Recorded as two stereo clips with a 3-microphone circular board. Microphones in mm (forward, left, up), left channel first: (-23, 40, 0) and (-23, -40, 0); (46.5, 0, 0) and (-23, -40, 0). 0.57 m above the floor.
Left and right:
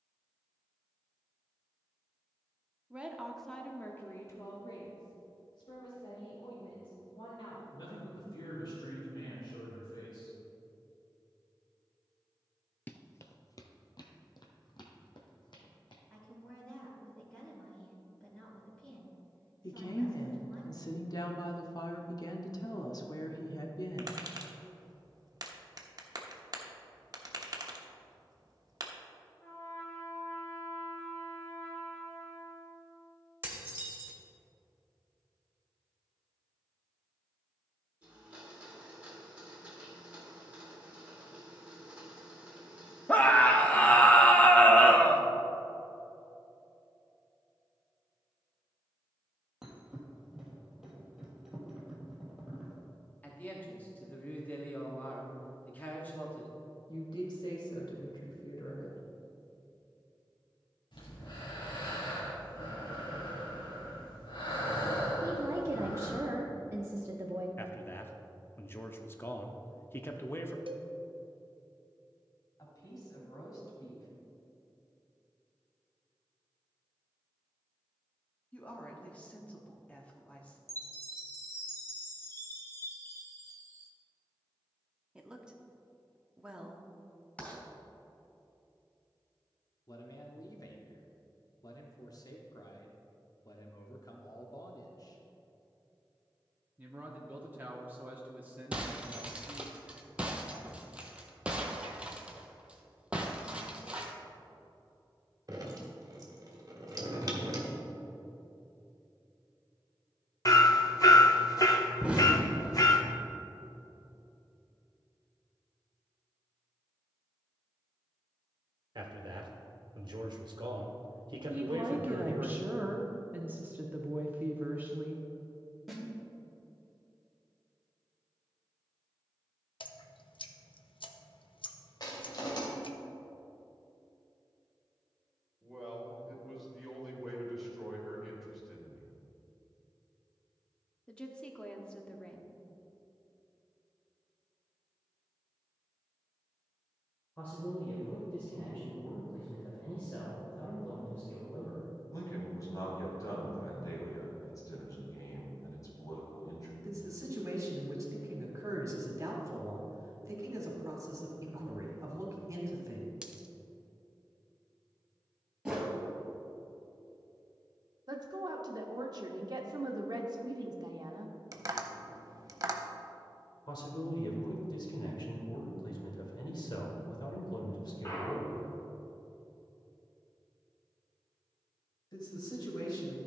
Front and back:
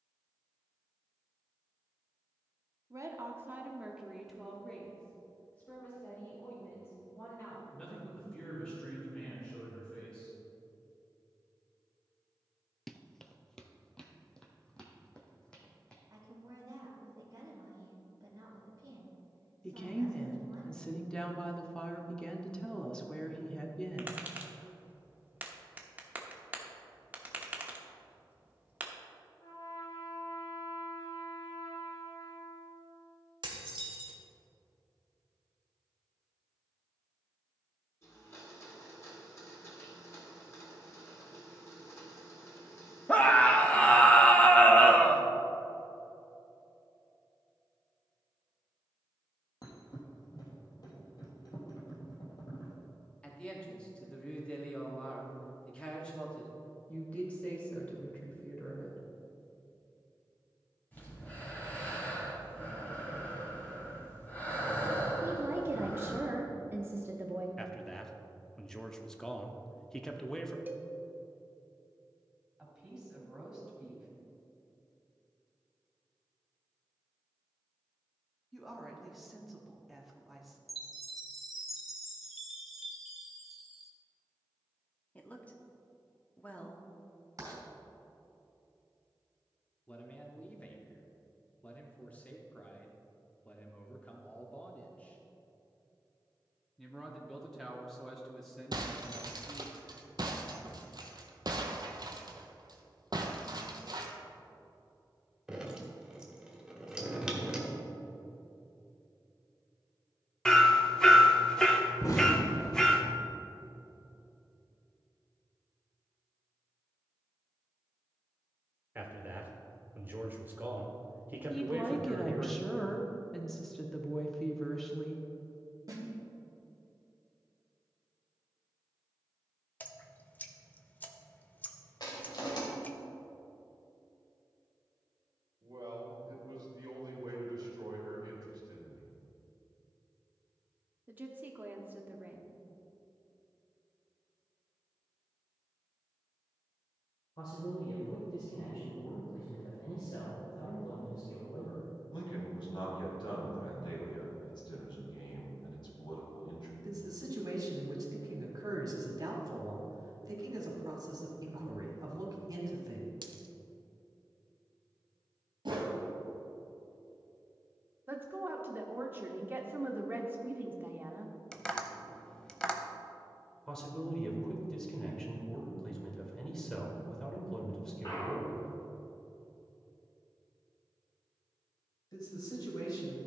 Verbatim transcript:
Red oxide of mercury twelve rays. Spermaceti ointment, one ounce. Nothing but the fear of a strange man showing her face. I can wear that with a gun in my hand, but not with a pin. He So I came must have been in, and wondering. sitting down by the fire began to tell us where he had been. At the entrance to the Rue de Lyon-Marbre, the carriage halted. You did say so, Dmitri Fyodorovitch. He'd like it, I'm sure, insisted the boy. After that, when George was gone, he kept away from... A piece of roast beef. You are at least sensible, Ethel. I... It looked, well... Let a man leave anger. Let him forsake pride. Let him overcome all bondage. Nimrod then built a tower so as to ascend to the top of the sea. After that, when George was gone, he kept He'd away from like her. He'd like it, I'm sure, insisted the boy feverishly. Well, it was the only way to destroy her interest in me. The gypsy glanced at the ring. Possibility of root disconnection or replacement of any cell without involving a stable liver. Lincoln was not yet done with Vandalia. Instead, its game and its political intrigue. This is a situation in which thinking occurs is a doubtful one. Thinking is a process of inquiry, of looking into things. Let's go out to the orchard and get some of the red sweetings, Diana. Possibility of quick disconnection or replacement of any cell without employment of stable liver. This is the situation in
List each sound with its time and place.
2.9 s a woman speaking: 155° right, 0.9 m; by 7.6 s 90° left, 2.5 m
7.7 s a man speaking: 105° left, 1.8 m
12.9 s running footsteps: 110° left, 0.5 m
16.1 s a woman speaking: 165° left, 1.9 m
19.6 s a woman speaking: 105° left, 0.9 m
24.0 s tapping: 85° right, 0.9 m
29.4 s a trumpet: 25° left, 1.1 m
33.4 s dishes clattering: 155° right, 1.8 m
38.0 s a blender: 20° right, 2 m
43.1 s a scream: 65° left, 0.8 m
49.6 s a thud: 5° right, 2 m
53.2 s a man speaking: 80° left, 1.2 m
56.9 s a woman speaking: 100° left, 2 m
60.9 s breathing: 100° left, 2.5 m
65.2 s a woman speaking: 110° right, 0.8 m
67.6 s a man speaking: 105° left, 0.6 m
70.7 s a cowbell: 80° right, 0.6 m
72.6 s a woman speaking: 130° left, 3 m
78.5 s a woman speaking: 125° left, 1.0 m
80.7 s a chime: 125° left, 1.1 m
85.2 s a woman speaking: 20° right, 0.8 m
87.4 s writing: 165° left, 2.5 m
89.9 s a man speaking: 95° left, 0.8 m
96.8 s a man speaking: 55° right, 0.8 m
98.7 s breaking glass: 165° right, 1.0 m
105.5 s dripping: 70° right, 1.5 m
110.5 s hammering: 110° left, 0.7 m
112.0 s an explosion: 15° right, 1.0 m
119.0 s a man speaking: 85° right, 1.2 m
121.5 s a woman speaking: 55° right, 0.7 m
125.9 s a snare drum: 175° right, 1.8 m
129.8 s dripping: 100° left, 0.5 m
132.0 s crushing: 60° left, 2 m
135.6 s a man speaking: straight behind, 2.5 m
141.1 s a woman speaking: 160° left, 0.9 m
147.4 s a man speaking: 25° left, 2.5 m
152.1 s a man speaking: 45° left, 3 m
156.8 s a man speaking: 130° right, 1.9 m
163.2 s a dropped coin: 170° right, 0.7 m
165.7 s a whoosh: 170° right, 1.9 m
168.1 s a woman speaking: 90° right, 1.0 m
171.5 s tapping: 50° right, 0.7 m
173.7 s a man speaking: 110° left, 1.8 m
178.0 s a clunk: 50° left, 1.8 m
182.1 s a man speaking: 60° left, 3 m